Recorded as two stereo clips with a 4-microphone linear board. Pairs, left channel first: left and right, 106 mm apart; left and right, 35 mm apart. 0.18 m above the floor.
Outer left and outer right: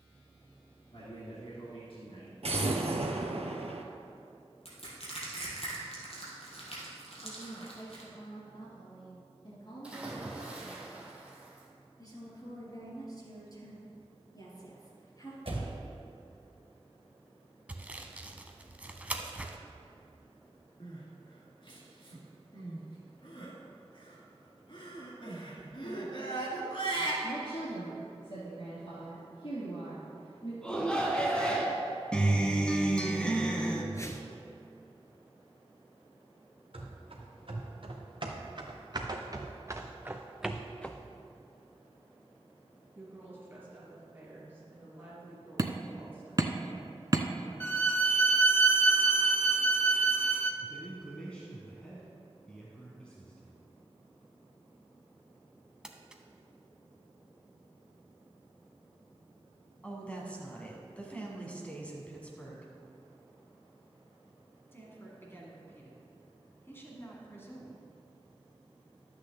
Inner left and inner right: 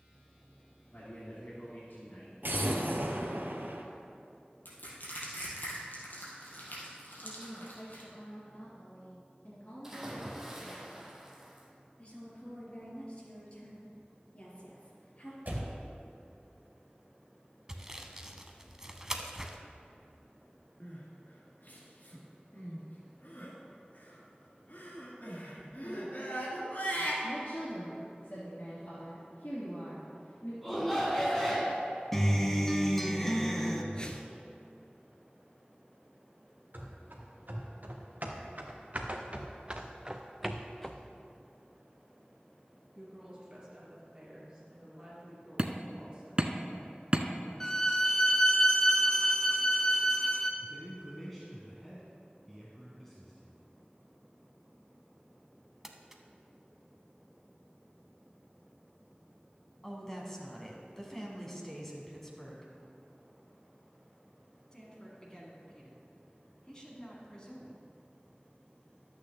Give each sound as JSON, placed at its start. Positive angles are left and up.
{"t": 0.9, "sound": "a man speaking", "side_deg": 60, "distance_m": 2.5}
{"t": 2.4, "sound": "an explosion", "side_deg": -80, "distance_m": 1.0}
{"t": 4.7, "sound": "crushing", "side_deg": 70, "distance_m": 2.5}
{"t": 7.2, "sound": "a woman speaking", "side_deg": 55, "distance_m": 2.0}
{"t": 9.8, "sound": "a splash", "side_deg": -10, "distance_m": 1.8}
{"t": 12.0, "sound": "a woman speaking", "side_deg": 35, "distance_m": 3.0}
{"t": 15.4, "sound": "a door slam", "side_deg": -60, "distance_m": 2.0}
{"t": 17.7, "sound": "sawing", "side_deg": -15, "distance_m": 0.6}
{"t": 20.8, "sound": "crying", "side_deg": 55, "distance_m": 2.0}
{"t": 27.2, "sound": "a woman speaking", "side_deg": 65, "distance_m": 2.5}
{"t": 30.6, "sound": "a shout", "side_deg": 10, "distance_m": 1.9}
{"t": 32.1, "sound": "a guitar", "side_deg": 10, "distance_m": 0.8}
{"t": 33.9, "sound": "a whoosh", "side_deg": 30, "distance_m": 0.7}
{"t": 36.7, "sound": "running footsteps", "side_deg": -60, "distance_m": 2.5}
{"t": 43.0, "sound": "a woman speaking", "side_deg": -20, "distance_m": 3.5}
{"t": 45.6, "sound": "hammering", "side_deg": -35, "distance_m": 0.6}
{"t": 47.6, "sound": "a violin", "side_deg": 20, "distance_m": 0.6}
{"t": 50.6, "sound": "a man speaking", "side_deg": 10, "distance_m": 1.3}
{"t": 55.8, "sound": "crumpling", "side_deg": -5, "distance_m": 0.7}
{"t": 59.8, "sound": "a woman speaking", "side_deg": 10, "distance_m": 1.7}
{"t": 64.7, "sound": "a woman speaking", "side_deg": 25, "distance_m": 1.9}